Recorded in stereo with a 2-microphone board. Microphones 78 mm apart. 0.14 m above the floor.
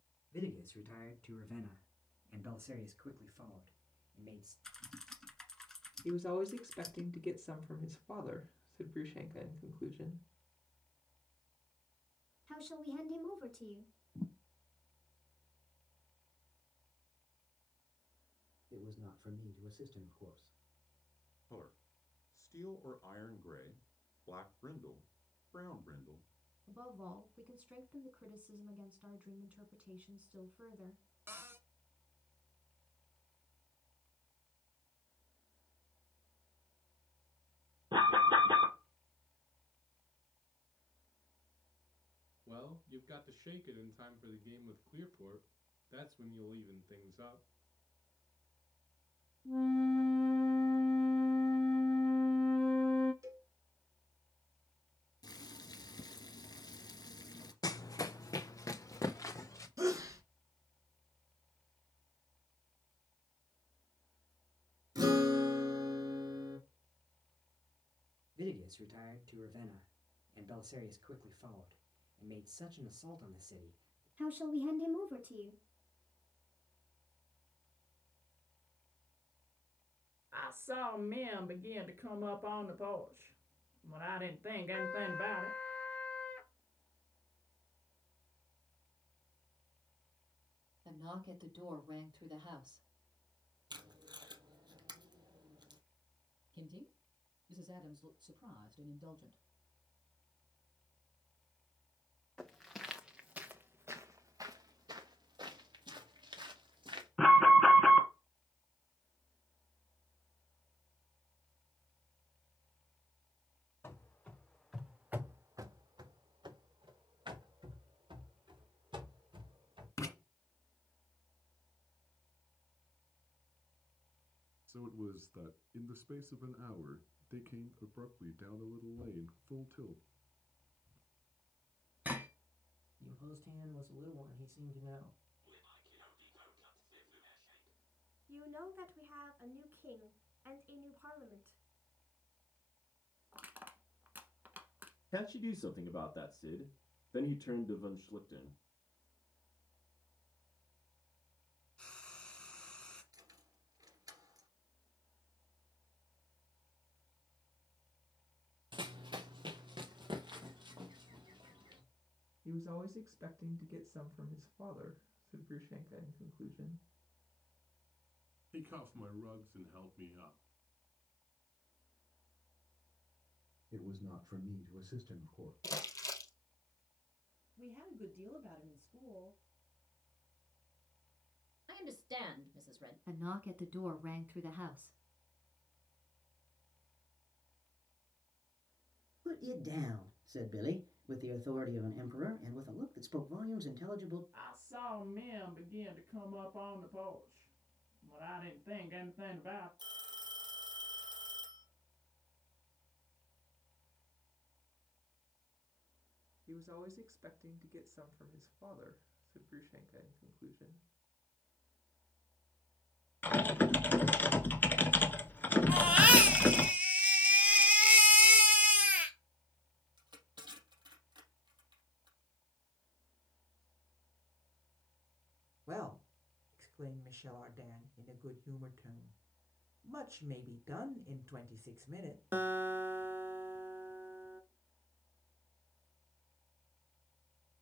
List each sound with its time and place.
0.3 s a man speaking: 35° left (ahead or behind), 2.0 m; by 4.5 s 55° right (ahead or behind), 3.5 m
4.6 s typing on a keyboard: 5° left (ahead or behind), 1.0 m
6.0 s a woman speaking: 10° left (ahead or behind), 2 m
12.5 s a woman speaking: centre (ahead or behind), 1.8 m
14.2 s a thud: 10° right (ahead or behind), 1.5 m
18.7 s a man speaking: 60° right (ahead or behind), 4.5 m
21.5 s a man speaking: 40° left (ahead or behind), 1.8 m
26.7 s a woman speaking: 15° right (ahead or behind), 1.7 m
31.3 s a cupboard door: 30° right (ahead or behind), 0.9 m
37.9 s an alarm: 70° right (ahead or behind), 2.5 m
42.5 s a man speaking: 50° right (ahead or behind), 2.5 m
49.5 s a flute: 5° left (ahead or behind), 1.7 m
53.2 s a cowbell: 45° right (ahead or behind), 1.7 m
55.2 s boiling: 55° left (ahead or behind), 1.7 m
57.6 s running footsteps: 55° left (ahead or behind), 0.5 m; by 59.7 s 40° left (ahead or behind), 1.8 m
59.8 s a sneeze: 45° right (ahead or behind), 1.7 m
65.0 s a guitar: 55° right (ahead or behind), 2.5 m
68.4 s a man speaking: 60° right (ahead or behind), 3 m
74.2 s a woman speaking: 15° right (ahead or behind), 1.9 m
80.3 s a woman speaking: 30° right (ahead or behind), 2 m
84.7 s a trumpet: 20° left (ahead or behind), 1.0 m
90.8 s a woman speaking: 65° right (ahead or behind), 4.5 m
93.7 s tape being pulled: 65° right (ahead or behind), 1.2 m
96.5 s a woman speaking: 70° right (ahead or behind), 4 m
102.4 s footsteps: 10° left (ahead or behind), 1.4 m; by 107.1 s 85° right, 2.5 m
107.2 s an alarm: centre (ahead or behind), 2.0 m
113.8 s running footsteps: 25° left (ahead or behind), 1.6 m; by 119.9 s 75° right (ahead or behind), 4.5 m
120.0 s writing: 40° left (ahead or behind), 2.5 m
124.7 s a man speaking: 30° right (ahead or behind), 1.2 m
129.0 s knocking: 20° right (ahead or behind), 1.4 m
133.0 s a man speaking: 35° right (ahead or behind), 3 m
135.4 s whispering: 65° right (ahead or behind), 4.5 m
138.3 s a woman speaking: 30° right (ahead or behind), 1.8 m
143.3 s crushing: 25° right (ahead or behind), 1.0 m
145.1 s a man speaking: 50° left (ahead or behind), 1.6 m
151.8 s frying: 15° left (ahead or behind), 1.4 m
153.1 s keys jangling: 50° right (ahead or behind), 2 m
158.7 s running footsteps: 80° right, 0.7 m; by 161.8 s 75° right (ahead or behind), 4.5 m
162.4 s a woman speaking: 40° right (ahead or behind), 2 m
168.5 s a man speaking: 25° right (ahead or behind), 1.9 m
173.7 s a man speaking: 55° right (ahead or behind), 2.5 m
175.6 s crumpling: 45° left (ahead or behind), 1.7 m
177.6 s a woman speaking: 25° right (ahead or behind), 2.5 m
181.7 s a woman speaking: 55° right (ahead or behind), 2.5 m
183.1 s a woman speaking: 20° right (ahead or behind), 1.1 m
189.2 s a man speaking: 55° right (ahead or behind), 2.5 m
194.3 s a woman speaking: 30° right (ahead or behind), 2.5 m
199.8 s a phone ringing: 70° right (ahead or behind), 3 m
206.5 s a woman speaking: 40° right (ahead or behind), 2.0 m
213.2 s typing on a keyboard: 25° left (ahead or behind), 0.9 m
215.7 s a baby crying: 20° right (ahead or behind), 1.1 m
220.0 s crushing: 65° right (ahead or behind), 3.5 m
225.7 s a woman speaking: 35° right (ahead or behind), 2.5 m
232.3 s a guitar: 30° right (ahead or behind), 0.8 m